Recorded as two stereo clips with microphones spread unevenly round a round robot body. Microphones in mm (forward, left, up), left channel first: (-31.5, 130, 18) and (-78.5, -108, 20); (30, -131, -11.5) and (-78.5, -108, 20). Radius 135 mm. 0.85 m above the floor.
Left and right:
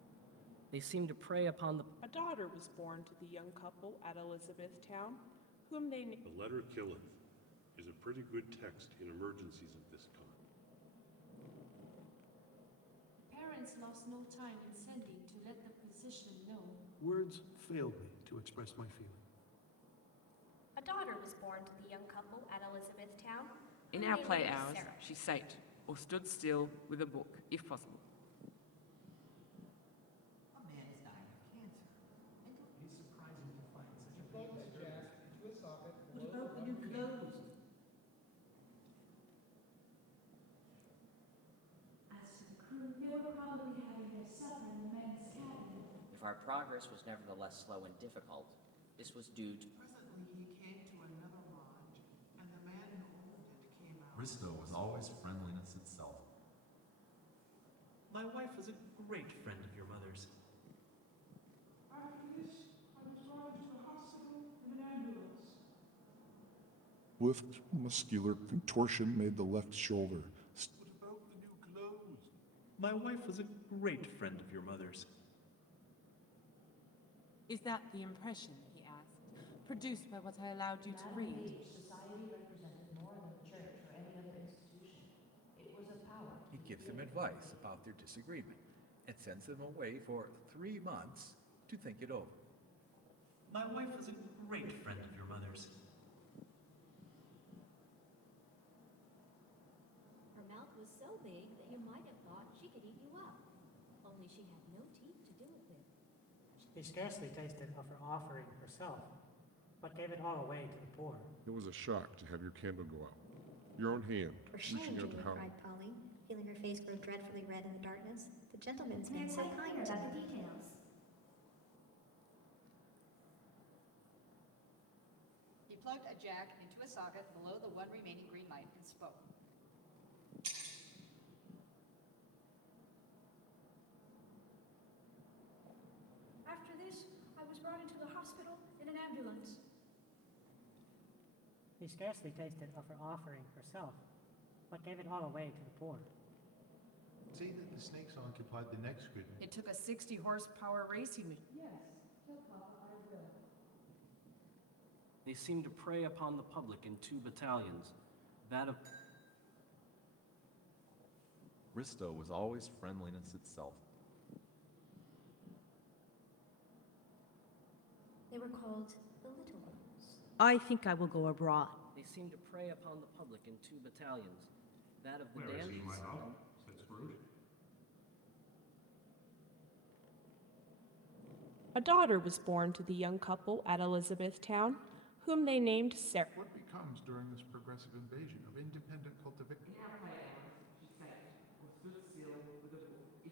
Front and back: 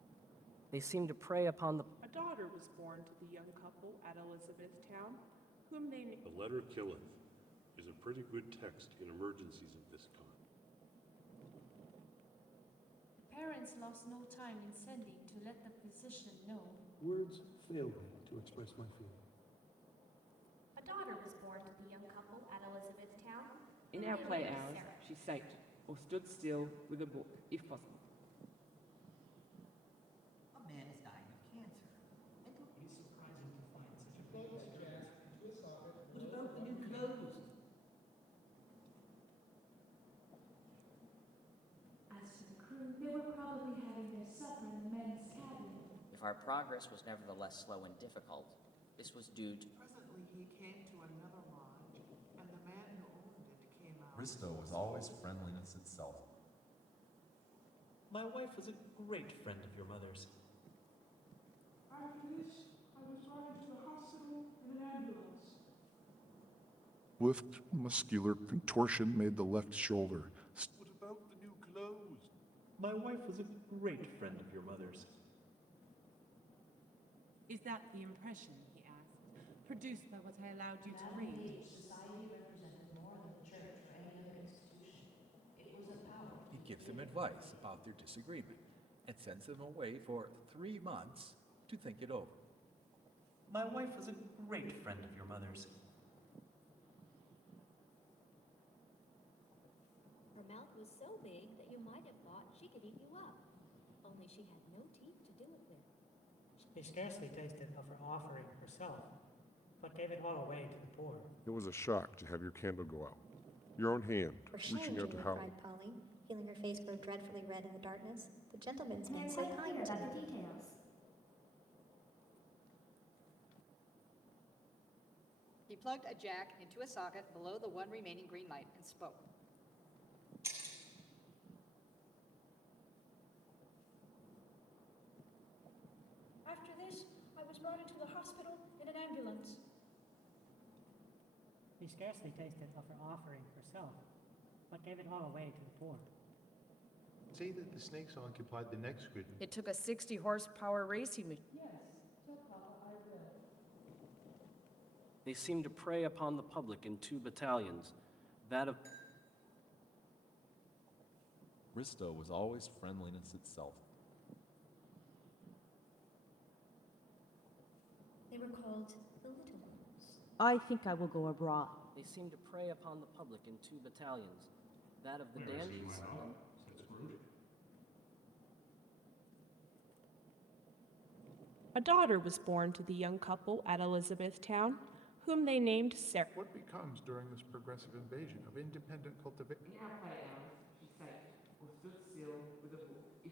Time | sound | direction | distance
0.7 | a man speaking | 115° right | 0.7 m
2.0 | a woman speaking | 145° left | 1.6 m
6.2 | a man speaking | 145° right | 2.0 m
13.2 | a woman speaking | 90° right | 5 m
17.0 | a man speaking | 45° left | 1.7 m
20.8 | a woman speaking | 130° left | 2.5 m
23.9 | a woman speaking | 105° left | 1.0 m
30.5 | a man speaking | 100° right | 6 m
32.8 | a man speaking | 20° right | 9 m
34.1 | a woman speaking | 5° right | 4.5 m
36.1 | a man speaking | 35° right | 9.5 m
42.1 | a woman speaking | 110° right | 9.5 m
46.1 | a man speaking | 35° right | 1.6 m
49.8 | a woman speaking | 120° right | 7 m
54.1 | a man speaking | 75° right | 4.5 m
58.1 | a man speaking | 50° right | 3 m
61.9 | a woman speaking | 80° right | 9.5 m
67.2 | a man speaking | 90° right | 0.7 m
70.8 | a man speaking | 95° right | 2.5 m
72.8 | a man speaking | 120° left | 1.8 m
77.5 | a woman speaking | 150° left | 1.1 m
80.8 | a woman speaking | 10° right | 5 m
86.5 | a man speaking | 150° right | 1.6 m
93.5 | a man speaking | 125° right | 5 m
100.3 | a woman speaking | 35° right | 3 m
106.8 | a man speaking | straight ahead | 3 m
111.5 | a man speaking | 65° right | 0.5 m
114.5 | a woman speaking | 145° right | 3 m
119.1 | a woman speaking | 70° right | 9.5 m
125.7 | a woman speaking | 95° right | 2.5 m
130.4 | breaking glass | 125° right | 8 m
136.4 | a woman speaking | 40° right | 3.5 m
141.8 | a man speaking | straight behind | 1.4 m
147.3 | a man speaking | 105° right | 3 m
149.4 | a woman speaking | 90° right | 1.1 m
151.5 | a woman speaking | 35° right | 5.5 m
155.3 | a man speaking | 100° right | 1.4 m
158.8 | a bell | 80° right | 10 m
161.7 | a man speaking | 15° right | 0.8 m
168.3 | a woman speaking | straight ahead | 3 m
170.4 | a woman speaking | 35° left | 0.5 m
171.9 | a man speaking | 135° right | 1.4 m
175.3 | a man speaking | 10° right | 7 m
181.8 | a woman speaking | 165° right | 0.7 m
186.3 | a man speaking | 115° right | 2.5 m
189.7 | a woman speaking | 100° right | 9.5 m